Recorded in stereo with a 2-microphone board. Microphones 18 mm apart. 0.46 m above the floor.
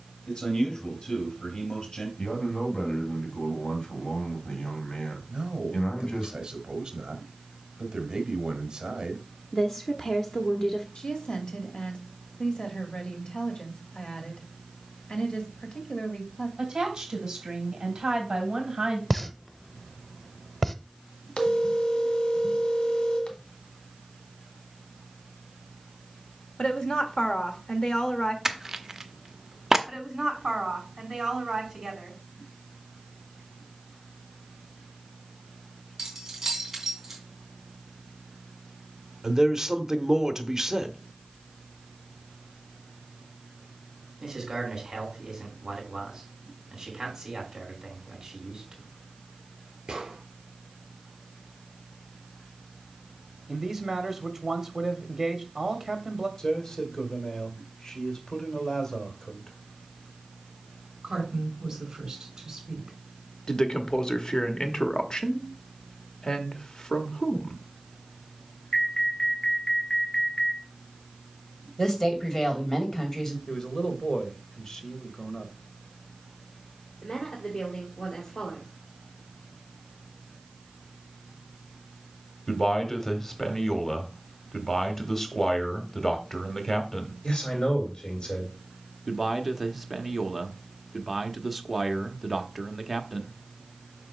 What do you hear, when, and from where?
0.3 s a man speaking: 55° left (ahead or behind), 3.5 m
2.2 s a man speaking: 65° left (ahead or behind), 2.5 m
5.3 s a man speaking: 45° right (ahead or behind), 1.8 m
9.5 s a woman speaking: 30° left (ahead or behind), 1.1 m
10.9 s a woman speaking: 55° left (ahead or behind), 2 m
16.6 s a woman speaking: 40° right (ahead or behind), 3.5 m
19.1 s a pop: 15° left (ahead or behind), 0.7 m
21.4 s a phone ringing: 75° left (ahead or behind), 1.9 m
26.6 s a woman speaking: 45° left (ahead or behind), 1.3 m
28.4 s crushing: 25° right (ahead or behind), 0.8 m
29.9 s a woman speaking: 20° right (ahead or behind), 4 m
36.0 s keys jangling: 20° right (ahead or behind), 3 m
39.2 s a man speaking: 30° right (ahead or behind), 0.9 m
44.2 s a man speaking: 30° right (ahead or behind), 3.5 m
49.9 s an explosion: 55° right (ahead or behind), 3.5 m
53.5 s a man speaking: 5° right (ahead or behind), 0.9 m
56.4 s a man speaking: 45° left (ahead or behind), 2 m
61.0 s a woman speaking: 25° right (ahead or behind), 4 m
63.5 s a man speaking: 45° left (ahead or behind), 1.1 m
68.7 s an alarm: 25° left (ahead or behind), 1.4 m
71.8 s a woman speaking: 20° left (ahead or behind), 2 m
73.5 s a man speaking: 35° left (ahead or behind), 1.5 m
77.0 s a woman speaking: 50° left (ahead or behind), 2 m
82.5 s a man speaking: 20° left (ahead or behind), 1.5 m
87.2 s a man speaking: 60° left (ahead or behind), 2.5 m
89.1 s a man speaking: 5° right (ahead or behind), 0.9 m